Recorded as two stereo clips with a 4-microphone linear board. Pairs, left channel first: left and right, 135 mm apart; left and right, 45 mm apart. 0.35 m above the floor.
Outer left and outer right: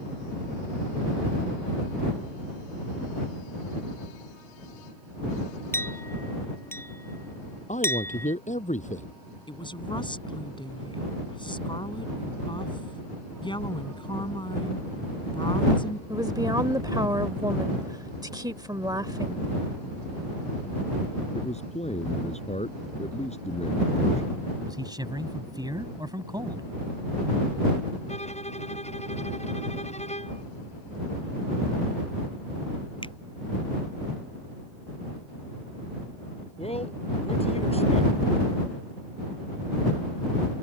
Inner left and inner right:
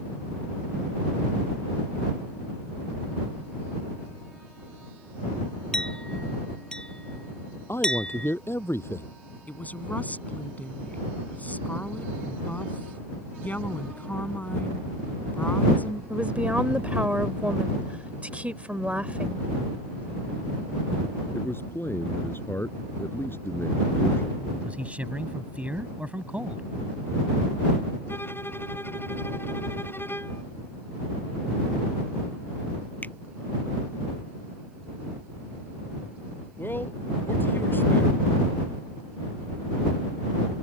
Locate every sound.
5.7 s a clink: 20° left (ahead or behind)
7.7 s a man speaking: 65° left (ahead or behind)
9.5 s a woman speaking: 40° left (ahead or behind)
16.1 s a woman speaking: 30° right (ahead or behind)
21.3 s a man speaking: 55° left (ahead or behind)
24.6 s a man speaking: 30° right (ahead or behind)
28.1 s a violin: 55° left (ahead or behind)
33.0 s a finger snap: 40° left (ahead or behind)
36.6 s a man speaking: 50° left (ahead or behind)